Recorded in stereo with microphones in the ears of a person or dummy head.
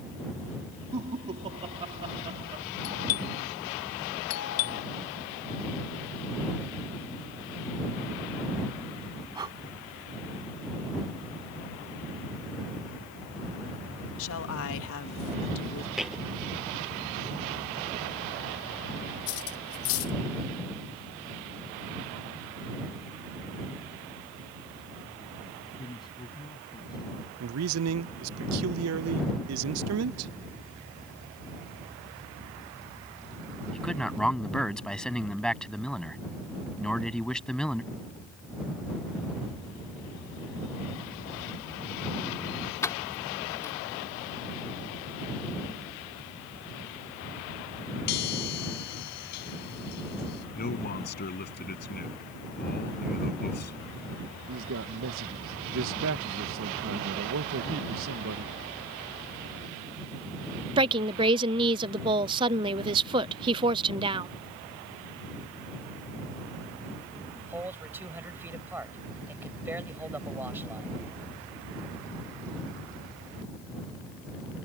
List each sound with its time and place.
0.9 s laughter: 30° right (ahead or behind)
2.8 s a doorbell: 75° left (ahead or behind)
9.3 s breathing: 25° right (ahead or behind)
14.2 s a woman speaking: 75° left (ahead or behind)
16.0 s a thud: 5° right (ahead or behind)
19.3 s cutlery clinking: 65° left (ahead or behind)
25.8 s a man speaking: 20° left (ahead or behind)
27.4 s a man speaking: 75° right (ahead or behind)
33.7 s a man speaking: centre (ahead or behind)
42.8 s keys jangling: 15° left (ahead or behind)
48.1 s a chime: 55° left (ahead or behind)
50.5 s a man speaking: 50° left (ahead or behind)
54.5 s a man speaking: 75° right (ahead or behind)
60.8 s a woman speaking: 25° right (ahead or behind)
67.4 s a man speaking: 10° right (ahead or behind)